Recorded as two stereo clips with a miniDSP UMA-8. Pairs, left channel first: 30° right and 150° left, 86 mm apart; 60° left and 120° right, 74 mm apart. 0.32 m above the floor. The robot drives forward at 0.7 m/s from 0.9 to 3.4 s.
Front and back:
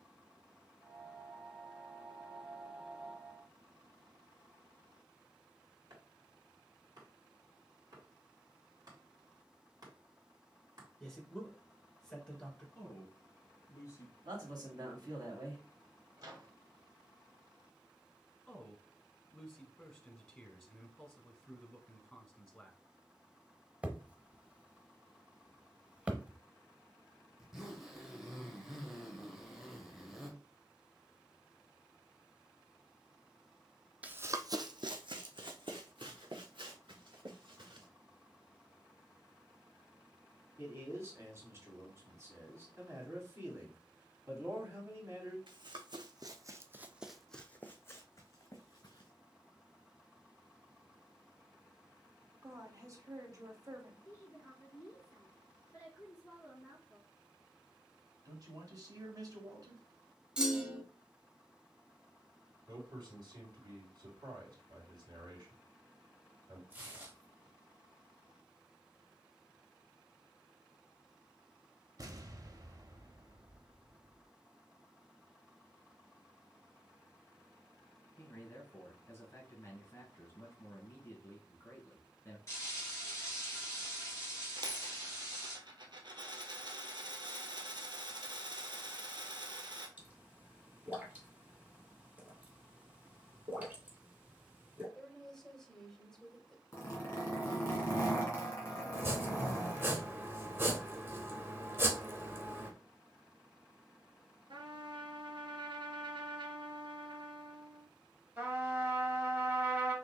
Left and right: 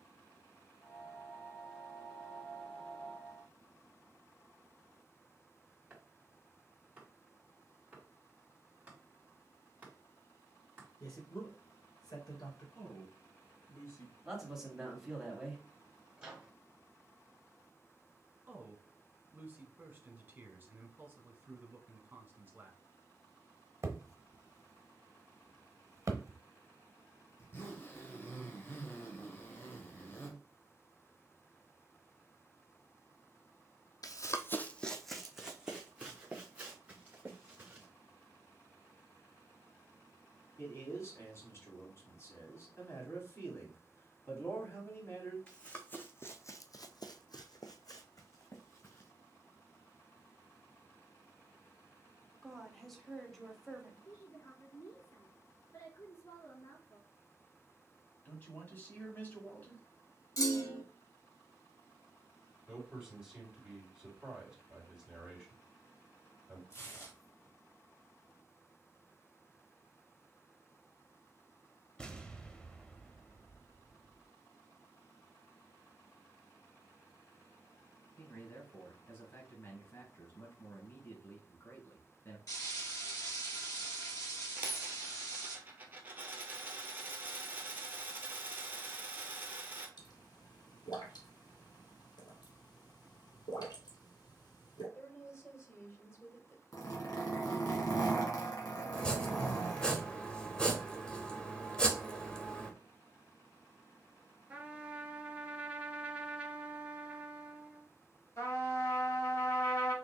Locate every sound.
5.9 s chopping: 170° left, 2.5 m
11.0 s a man speaking: 50° left, 3 m
12.8 s a man speaking: 20° left, 3 m
14.2 s a man speaking: 160° left, 2.5 m
16.2 s a microwave: 165° left, 1.5 m
18.5 s a man speaking: 110° right, 0.9 m
23.8 s hammering: 140° right, 0.8 m
27.4 s a zipper: 70° left, 1.5 m
34.0 s running footsteps: 80° left, 0.6 m; by 37.9 s 175° left, 2.5 m
40.6 s a man speaking: 100° left, 1.9 m
45.5 s running footsteps: 135° left, 1.2 m; by 49.1 s 10° left, 1.6 m
52.4 s a woman speaking: 150° left, 1.4 m
54.0 s a woman speaking: 20° left, 3.5 m
58.2 s a man speaking: 120° left, 2 m
60.4 s a clunk: 75° left, 1.0 m
62.7 s a man speaking: 170° left, 3 m
66.7 s tearing paper: 90° left, 2 m
72.0 s an explosion: 135° left, 0.7 m
78.2 s a man speaking: 20° left, 2.5 m
82.5 s frying: 25° left, 3 m
84.6 s a dropped coin: 175° left, 1.0 m
90.0 s a pop: 75° left, 2.0 m
95.0 s a woman speaking: 50° left, 1.2 m
96.7 s a zipper: 25° left, 2.5 m
98.9 s chopping: 125° left, 0.9 m
104.5 s a trumpet: 165° left, 1.0 m
108.4 s a trumpet: 90° left, 1.6 m